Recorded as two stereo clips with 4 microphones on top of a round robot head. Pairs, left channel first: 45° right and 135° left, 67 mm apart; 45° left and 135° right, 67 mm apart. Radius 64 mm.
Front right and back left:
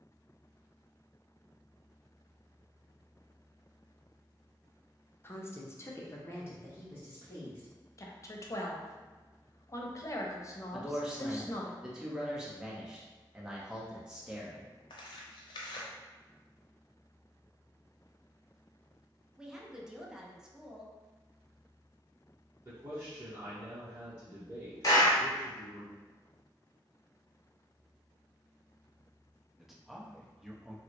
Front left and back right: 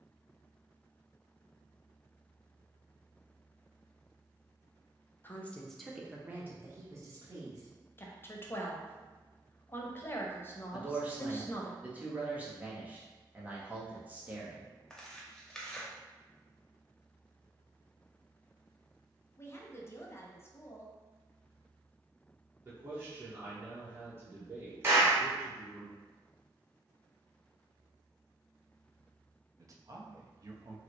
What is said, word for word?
Constance took it for granted that he was displeased. Chapter twelve. On clerical snobs, A door slammed, snobbing. The two runners vanished, and I halted, staring. We had a good deal about him at school. The question I now had to debate was which of the group... It's I, your uncle.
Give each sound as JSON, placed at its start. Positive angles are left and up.
{"t": 5.2, "sound": "a woman speaking", "azimuth_deg": -5, "distance_m": 0.7}
{"t": 8.0, "sound": "a woman speaking", "azimuth_deg": -10, "distance_m": 0.7}
{"t": 10.7, "sound": "a man speaking", "azimuth_deg": -160, "distance_m": 0.9}
{"t": 14.9, "sound": "tearing paper", "azimuth_deg": -40, "distance_m": 0.6}
{"t": 19.4, "sound": "a woman speaking", "azimuth_deg": 60, "distance_m": 0.7}
{"t": 22.6, "sound": "a man speaking", "azimuth_deg": -170, "distance_m": 1.0}
{"t": 24.8, "sound": "a clap", "azimuth_deg": -80, "distance_m": 1.4}
{"t": 29.6, "sound": "a man speaking", "azimuth_deg": -140, "distance_m": 0.7}